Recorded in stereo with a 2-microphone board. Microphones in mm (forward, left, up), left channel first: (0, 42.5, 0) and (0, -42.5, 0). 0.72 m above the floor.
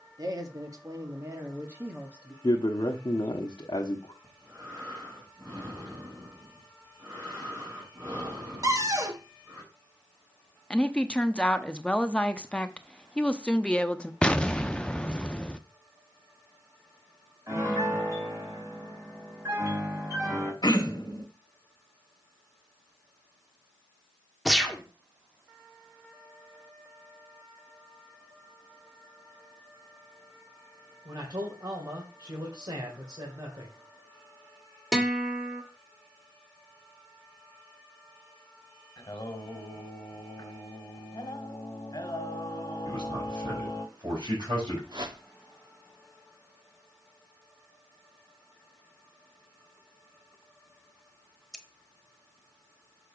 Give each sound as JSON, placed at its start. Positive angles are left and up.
{"t": 0.2, "sound": "a man speaking", "side_deg": -50, "distance_m": 1.6}
{"t": 2.4, "sound": "a man speaking", "side_deg": 55, "distance_m": 1.2}
{"t": 4.2, "sound": "breathing", "side_deg": -50, "distance_m": 4.5}
{"t": 8.6, "sound": "a cupboard door", "side_deg": -40, "distance_m": 1.4}
{"t": 10.7, "sound": "a woman speaking", "side_deg": 15, "distance_m": 0.8}
{"t": 14.2, "sound": "an explosion", "side_deg": 15, "distance_m": 0.5}
{"t": 17.5, "sound": "a piano", "side_deg": -40, "distance_m": 4.0}
{"t": 20.6, "sound": "throat clearing", "side_deg": 50, "distance_m": 1.8}
{"t": 24.4, "sound": "a gunshot", "side_deg": 0, "distance_m": 1.4}
{"t": 31.1, "sound": "a man speaking", "side_deg": -50, "distance_m": 2.5}
{"t": 34.9, "sound": "a guitar", "side_deg": -5, "distance_m": 1.7}
{"t": 39.0, "sound": "singing", "side_deg": 50, "distance_m": 2.0}
{"t": 42.9, "sound": "a man speaking", "side_deg": -65, "distance_m": 5.0}
{"t": 44.9, "sound": "a whoosh", "side_deg": -60, "distance_m": 0.9}
{"t": 51.5, "sound": "scissors", "side_deg": 5, "distance_m": 1.2}